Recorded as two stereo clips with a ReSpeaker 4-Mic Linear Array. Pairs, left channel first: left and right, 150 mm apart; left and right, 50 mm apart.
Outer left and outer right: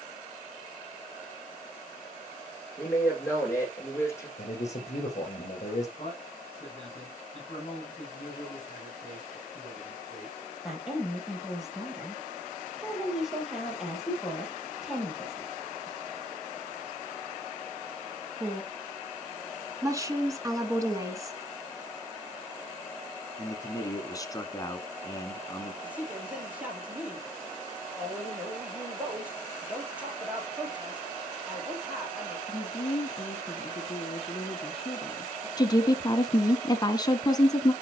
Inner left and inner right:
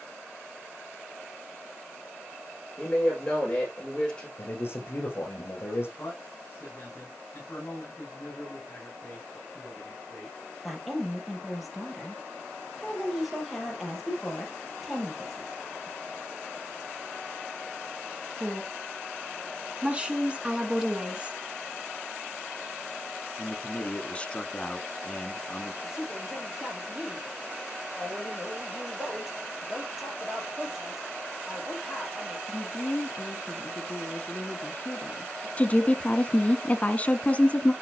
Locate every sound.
2.8 s a woman speaking: 20° left (ahead or behind), 7 m
4.4 s a man speaking: 50° left (ahead or behind), 7.5 m
6.0 s a man speaking: 45° left (ahead or behind), 7 m
10.6 s a woman speaking: centre (ahead or behind), 4.5 m
18.4 s a woman speaking: 20° right (ahead or behind), 1.7 m
23.4 s a man speaking: 25° left (ahead or behind), 1.2 m
25.8 s a woman speaking: 10° right (ahead or behind), 4.5 m
32.5 s a woman speaking: 35° left (ahead or behind), 1.2 m
35.6 s a woman speaking: 25° left (ahead or behind), 1.1 m